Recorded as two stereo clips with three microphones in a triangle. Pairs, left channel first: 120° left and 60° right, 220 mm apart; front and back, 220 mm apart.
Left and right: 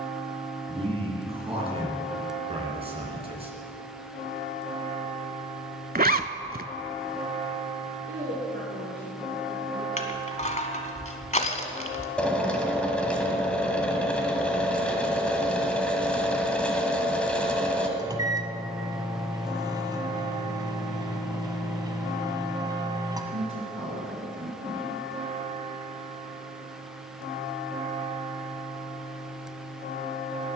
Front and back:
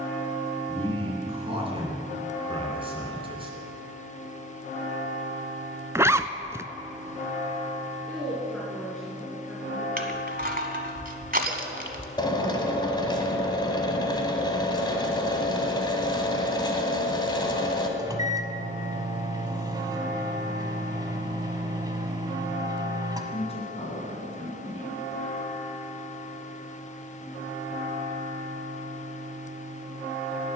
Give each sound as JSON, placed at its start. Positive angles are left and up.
{"t": 0.7, "sound": "a man speaking", "azimuth_deg": -120, "distance_m": 3.0}
{"t": 6.0, "sound": "a zipper", "azimuth_deg": -100, "distance_m": 0.5}
{"t": 8.1, "sound": "a woman speaking", "azimuth_deg": -90, "distance_m": 3.0}
{"t": 10.0, "sound": "crushing", "azimuth_deg": 160, "distance_m": 1.3}
{"t": 12.2, "sound": "a drill", "azimuth_deg": 40, "distance_m": 1.7}
{"t": 18.0, "sound": "a microwave", "azimuth_deg": -120, "distance_m": 1.2}
{"t": 23.3, "sound": "a woman speaking", "azimuth_deg": -60, "distance_m": 3.5}